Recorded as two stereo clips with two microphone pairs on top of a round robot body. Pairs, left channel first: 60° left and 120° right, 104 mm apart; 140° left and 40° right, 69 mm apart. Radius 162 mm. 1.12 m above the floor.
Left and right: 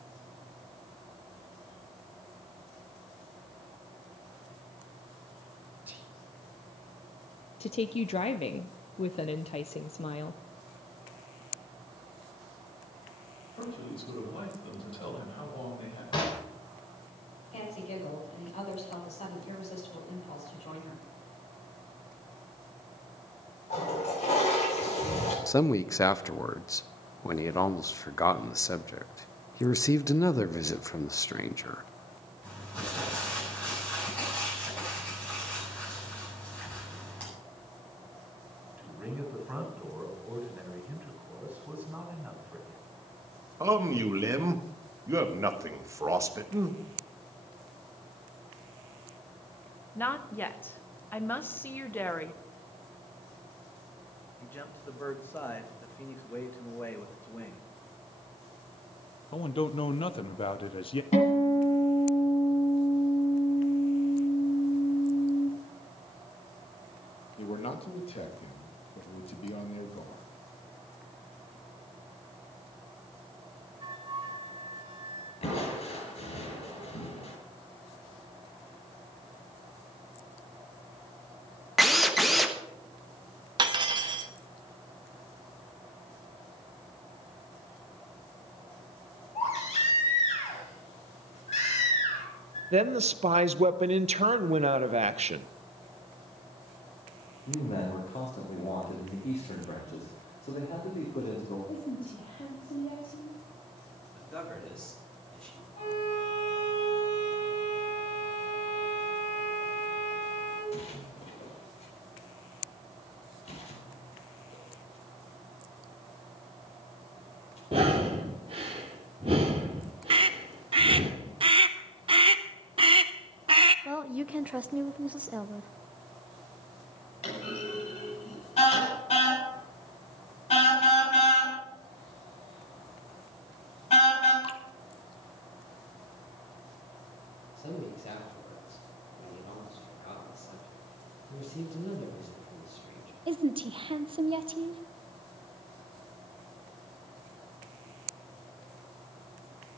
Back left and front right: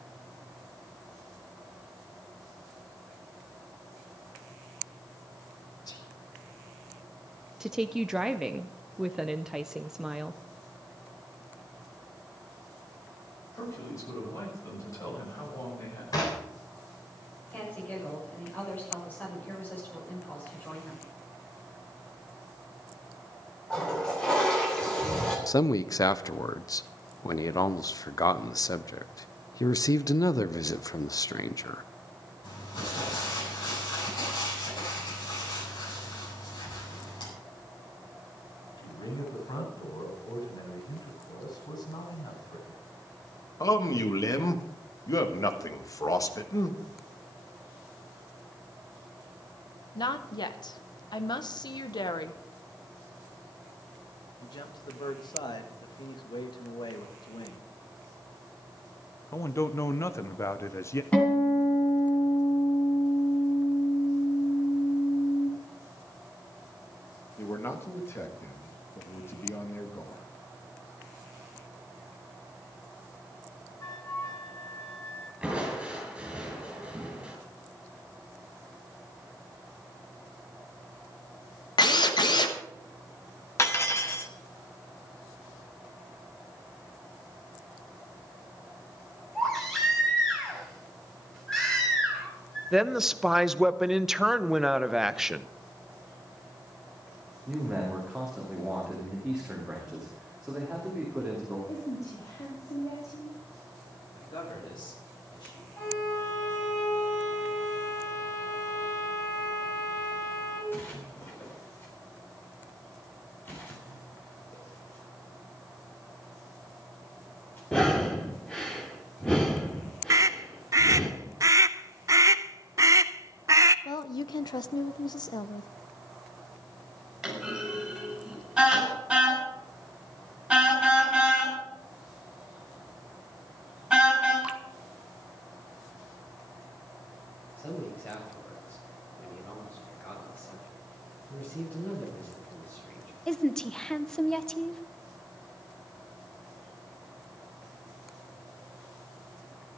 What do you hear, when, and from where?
5.9 s whispering: 165° left, 2.5 m
7.6 s a woman speaking: 40° left, 0.6 m
13.6 s a man speaking: 95° left, 7 m
16.1 s knocking: 100° left, 3.5 m
17.5 s a woman speaking: 70° left, 6.5 m
23.7 s a toilet flushing: 60° left, 3.5 m
25.5 s a man speaking: 120° left, 0.7 m
32.4 s crumpling: 135° left, 8 m
38.8 s a man speaking: 160° left, 8.5 m
43.6 s a man speaking: straight behind, 1.6 m
50.0 s a woman speaking: 130° left, 1.2 m
54.4 s a man speaking: 130° left, 1.8 m
59.3 s a man speaking: 90° left, 0.8 m
61.1 s a guitar: 65° left, 2.5 m
67.4 s a man speaking: 85° left, 2.0 m
73.8 s a flute: straight behind, 2 m
75.4 s crushing: 40° left, 7 m
81.8 s a drill: 150° left, 1.4 m
83.6 s cutlery clinking: 170° right, 1.1 m
89.3 s a baby crying: 55° left, 4.5 m
92.7 s a woman speaking: 125° right, 0.7 m
97.5 s a man speaking: 40° left, 2.5 m
101.7 s a woman speaking: 95° left, 3.5 m
104.2 s a man speaking: 140° left, 4 m
105.8 s a violin: 75° left, 6.5 m
110.7 s a splash: 75° left, 4 m
117.7 s breathing: 155° right, 0.8 m
120.1 s a scream: 85° right, 0.8 m
123.8 s a woman speaking: 160° left, 0.5 m
127.2 s a clunk: 45° left, 8.5 m
128.6 s a car horn: 40° left, 6.5 m
134.4 s dripping: 30° left, 1.4 m
137.6 s a man speaking: 75° left, 7 m
143.3 s a woman speaking: 140° right, 1.1 m